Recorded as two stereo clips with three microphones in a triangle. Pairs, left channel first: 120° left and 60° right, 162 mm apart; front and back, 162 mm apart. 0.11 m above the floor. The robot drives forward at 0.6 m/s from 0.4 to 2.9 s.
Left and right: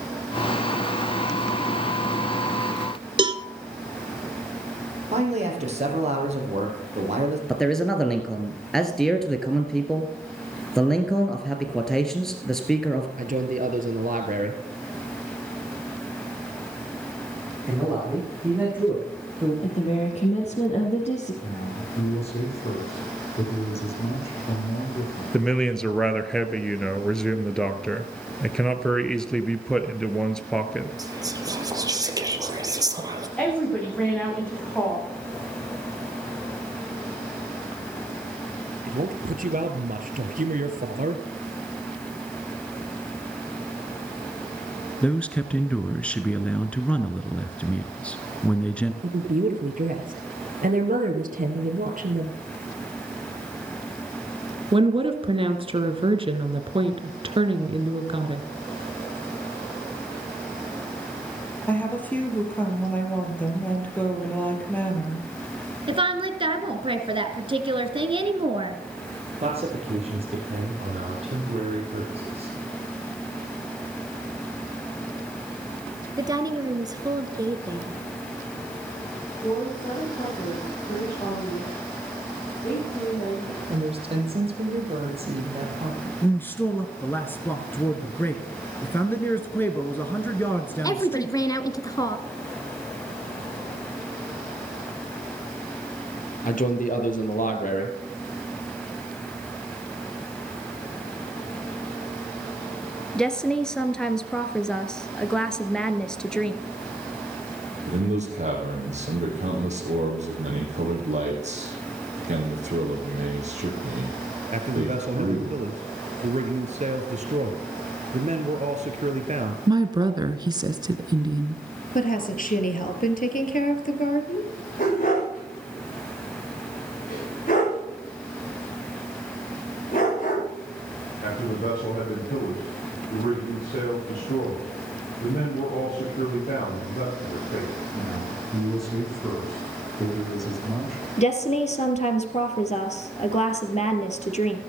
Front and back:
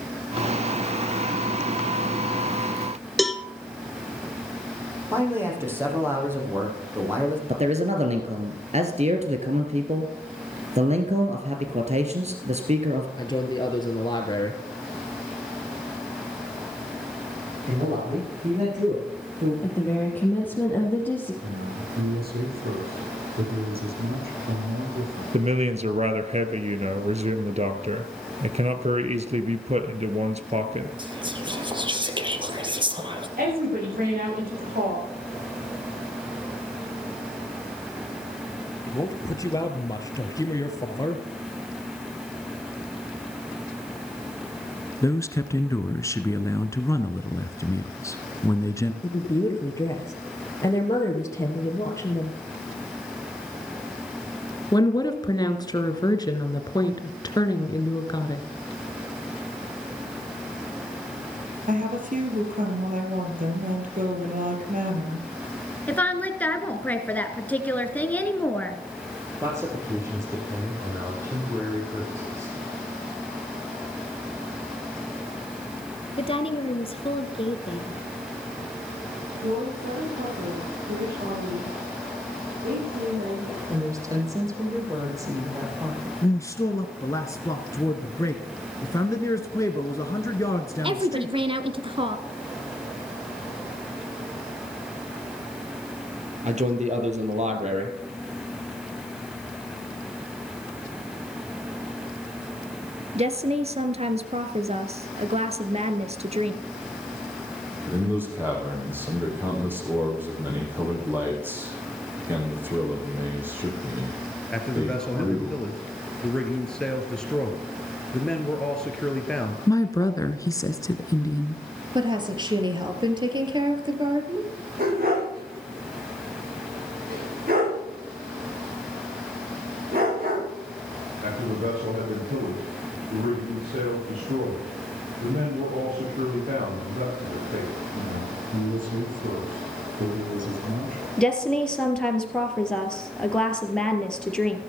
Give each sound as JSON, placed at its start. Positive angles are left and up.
{"t": 3.2, "sound": "a cowbell", "azimuth_deg": -90, "distance_m": 0.9}
{"t": 5.1, "sound": "a man speaking", "azimuth_deg": -105, "distance_m": 5.5}
{"t": 7.5, "sound": "a man speaking", "azimuth_deg": -155, "distance_m": 1.8}
{"t": 13.2, "sound": "a man speaking", "azimuth_deg": -55, "distance_m": 2.5}
{"t": 17.7, "sound": "a man speaking", "azimuth_deg": -140, "distance_m": 8.5}
{"t": 19.6, "sound": "a woman speaking", "azimuth_deg": 80, "distance_m": 3.5}
{"t": 21.4, "sound": "a man speaking", "azimuth_deg": 170, "distance_m": 6.5}
{"t": 25.3, "sound": "a man speaking", "azimuth_deg": -155, "distance_m": 1.6}
{"t": 31.0, "sound": "whispering", "azimuth_deg": -125, "distance_m": 3.0}
{"t": 33.4, "sound": "a woman speaking", "azimuth_deg": -155, "distance_m": 9.0}
{"t": 38.9, "sound": "a man speaking", "azimuth_deg": -65, "distance_m": 1.9}
{"t": 45.0, "sound": "a man speaking", "azimuth_deg": 45, "distance_m": 1.1}
{"t": 49.0, "sound": "a woman speaking", "azimuth_deg": -70, "distance_m": 2.5}
{"t": 54.7, "sound": "a woman speaking", "azimuth_deg": -45, "distance_m": 1.8}
{"t": 61.7, "sound": "a woman speaking", "azimuth_deg": -160, "distance_m": 3.5}
{"t": 65.9, "sound": "a woman speaking", "azimuth_deg": -70, "distance_m": 1.9}
{"t": 69.4, "sound": "a man speaking", "azimuth_deg": -110, "distance_m": 3.5}
{"t": 76.2, "sound": "a woman speaking", "azimuth_deg": -15, "distance_m": 1.7}
{"t": 79.4, "sound": "a woman speaking", "azimuth_deg": 180, "distance_m": 6.0}
{"t": 83.7, "sound": "a woman speaking", "azimuth_deg": -110, "distance_m": 5.0}
{"t": 86.2, "sound": "a man speaking", "azimuth_deg": 55, "distance_m": 1.5}
{"t": 90.8, "sound": "a woman speaking", "azimuth_deg": 170, "distance_m": 1.4}
{"t": 96.4, "sound": "a man speaking", "azimuth_deg": 145, "distance_m": 3.0}
{"t": 103.2, "sound": "a woman speaking", "azimuth_deg": -155, "distance_m": 1.5}
{"t": 107.9, "sound": "a man speaking", "azimuth_deg": -105, "distance_m": 5.5}
{"t": 114.5, "sound": "a man speaking", "azimuth_deg": -85, "distance_m": 2.0}
{"t": 119.7, "sound": "a woman speaking", "azimuth_deg": -40, "distance_m": 1.3}
{"t": 122.0, "sound": "a woman speaking", "azimuth_deg": 125, "distance_m": 3.0}
{"t": 124.8, "sound": "a dog barking", "azimuth_deg": 155, "distance_m": 7.0}
{"t": 131.2, "sound": "a man speaking", "azimuth_deg": 150, "distance_m": 9.5}
{"t": 137.9, "sound": "a man speaking", "azimuth_deg": -150, "distance_m": 7.0}
{"t": 141.2, "sound": "a woman speaking", "azimuth_deg": 85, "distance_m": 3.0}